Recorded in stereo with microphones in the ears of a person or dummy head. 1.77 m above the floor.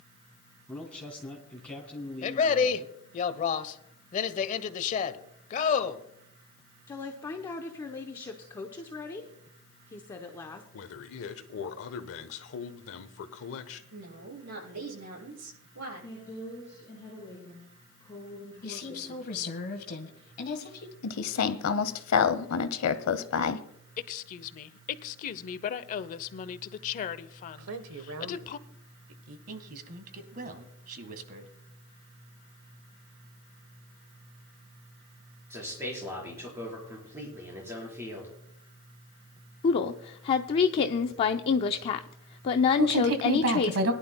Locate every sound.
0.7 s a man speaking: 5° left (ahead or behind), 1.9 m
2.2 s a man speaking: 40° left (ahead or behind), 1.0 m
6.9 s a woman speaking: 15° left (ahead or behind), 0.8 m
10.7 s a man speaking: 65° left (ahead or behind), 1.0 m
13.9 s a woman speaking: 80° right, 6 m
16.0 s a woman speaking: 15° left (ahead or behind), 4.5 m
18.6 s a woman speaking: 55° left (ahead or behind), 1.5 m
21.0 s a woman speaking: 80° left, 1.0 m
24.0 s a woman speaking: 45° left (ahead or behind), 0.7 m
27.6 s a woman speaking: 75° right (ahead or behind), 1.1 m
29.5 s a man speaking: 50° right (ahead or behind), 1.7 m
35.5 s a man speaking: 15° right (ahead or behind), 4.5 m
39.6 s a woman speaking: 25° left (ahead or behind), 0.6 m
42.8 s a woman speaking: 80° right, 1.4 m